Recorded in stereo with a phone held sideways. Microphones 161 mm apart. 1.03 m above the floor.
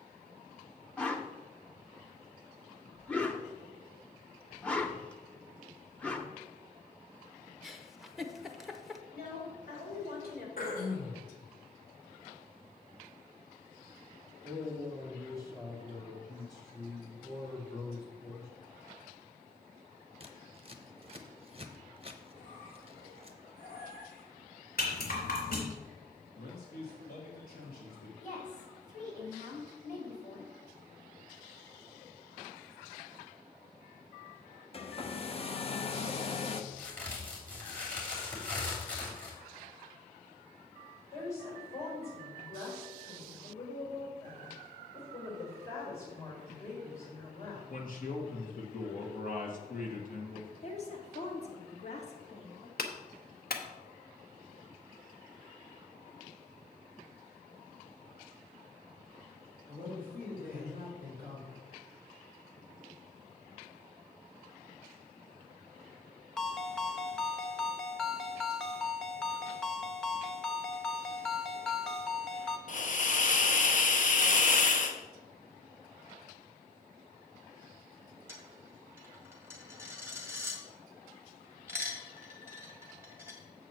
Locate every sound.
1.0 s a whoosh: 5° left (ahead or behind), 0.7 m
7.6 s a giggle: centre (ahead or behind), 0.8 m
9.1 s a woman speaking: 80° left, 4 m
10.6 s throat clearing: 65° left (ahead or behind), 1.8 m
14.4 s a man speaking: 20° left (ahead or behind), 2 m
20.2 s scissors: 40° right (ahead or behind), 0.8 m
22.3 s a squeak: 55° left (ahead or behind), 4 m
24.8 s a rattle: 75° left (ahead or behind), 2.5 m
26.4 s a man speaking: 70° left (ahead or behind), 1.7 m
28.2 s a woman speaking: 50° left (ahead or behind), 4 m
34.7 s a hair dryer: 40° left (ahead or behind), 0.7 m
36.7 s a crack: 10° left (ahead or behind), 3 m
41.1 s a woman speaking: 25° left (ahead or behind), 3.5 m
47.7 s a man speaking: 60° left (ahead or behind), 2.0 m
50.6 s a woman speaking: 45° left (ahead or behind), 2.0 m
52.8 s a clap: 75° left (ahead or behind), 0.9 m
59.7 s a man speaking: 65° left (ahead or behind), 3.5 m
66.4 s a ringtone: 5° left (ahead or behind), 0.7 m
72.7 s a hiss: 55° left (ahead or behind), 1.0 m
78.3 s a dropped coin: 15° right (ahead or behind), 1.8 m